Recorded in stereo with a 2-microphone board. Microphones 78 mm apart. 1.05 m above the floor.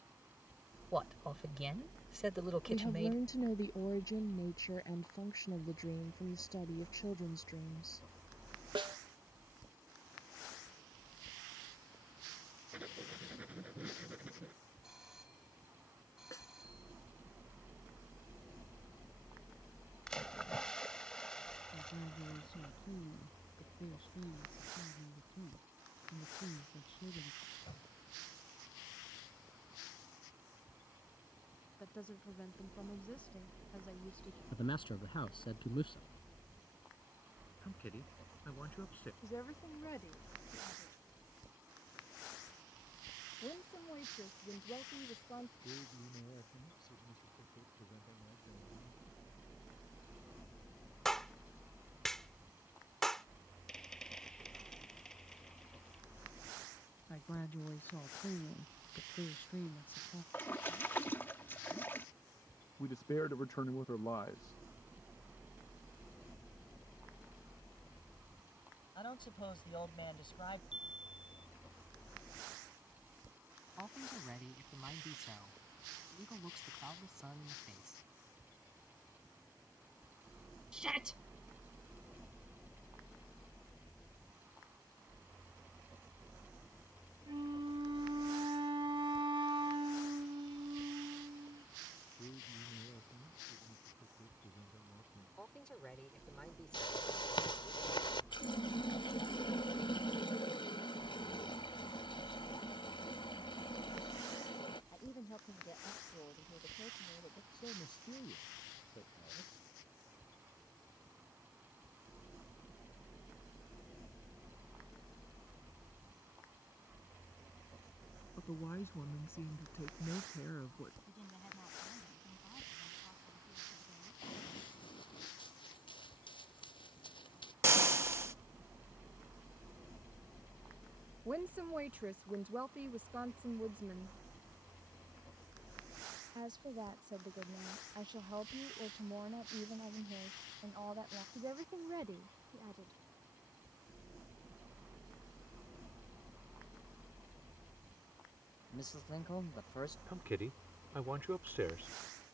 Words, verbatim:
"What, off again?" said the little kitchen maid. "We have learned to know the origin, nature, and function of the dream from the study of children's dreams." The jungle is so cool, the force field is changing the tone, and the trees are slowly... That doesn't prevent them from existing, as I used to hear. But the master of the house said to Musa, "Come, Kitty, I want you upstairs." "Is everything ready?" he added. Winsome waitress went wealthy response. Oui, lunaire, c'est Monsieur Coco to vingt et un gentlemen. I gradually saw plainly the clear stream that supplied. We despaired of returning with our lives. I don't suppose the old man described... All things are ready, if the mind be so. The eagle looks the cloudless sun in the face. Shit! All things are ready, if the mind be so. I even helped him get elk rolls until it occurred to me that this... So mysterious, said Alice. But the wise woman seemed to take no care of what... Virginia had not planned anything farther than the possibility that she was going to look for it. Winsome waitress wins wealthy Wisconsin woodsman. As for that, said the good man, I shall help you, or to morn at even of an horse, and all that long... Is everything ready? He added. Missus Lincoln, the first... Come, Kitty, I want you upstairs.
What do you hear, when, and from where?
0.9 s a man speaking: 5° right (ahead or behind)
2.7 s a woman speaking: 45° left (ahead or behind)
8.8 s a snare drum: 75° right (ahead or behind)
12.7 s writing: 15° right (ahead or behind)
14.8 s a doorbell: 5° right (ahead or behind)
16.3 s a snare drum: 40° left (ahead or behind)
20.1 s a splash: 10° left (ahead or behind)
21.7 s a woman speaking: 80° left
27.4 s a microwave: 85° left
31.8 s a woman speaking: 15° left (ahead or behind)
34.5 s a man speaking: 85° left
37.6 s a man speaking: 20° left (ahead or behind)
39.2 s a woman speaking: 40° left (ahead or behind)
43.4 s a woman speaking: 45° left (ahead or behind)
45.6 s a man speaking: 60° left (ahead or behind)
51.0 s a clap: 5° left (ahead or behind)
53.7 s a rattle: 10° left (ahead or behind)
57.1 s a woman speaking: 25° left (ahead or behind)
60.3 s a splash: 25° left (ahead or behind)
62.8 s a man speaking: 45° left (ahead or behind)
69.0 s a man speaking: 80° left
70.7 s a chime: 90° left
73.8 s a man speaking: 5° right (ahead or behind)
80.7 s a shout: 10° right (ahead or behind)
87.3 s a flute: 80° right
92.1 s a man speaking: 50° left (ahead or behind)
95.4 s a man speaking: 10° left (ahead or behind)
96.7 s a whoosh: 85° left
98.3 s a running tap: 90° left
104.9 s a woman speaking: 50° left (ahead or behind)
107.5 s a man speaking: 65° left (ahead or behind)
118.4 s a woman speaking: 30° left (ahead or behind)
121.1 s a woman speaking: 10° left (ahead or behind)
124.2 s running footsteps: 85° left
127.6 s frying: 30° right (ahead or behind)
131.2 s a woman speaking: 20° right (ahead or behind)
136.3 s a woman speaking: 60° right (ahead or behind)
141.3 s a woman speaking: 50° right (ahead or behind)
148.7 s a man speaking: 55° left (ahead or behind)
150.1 s a man speaking: 25° right (ahead or behind)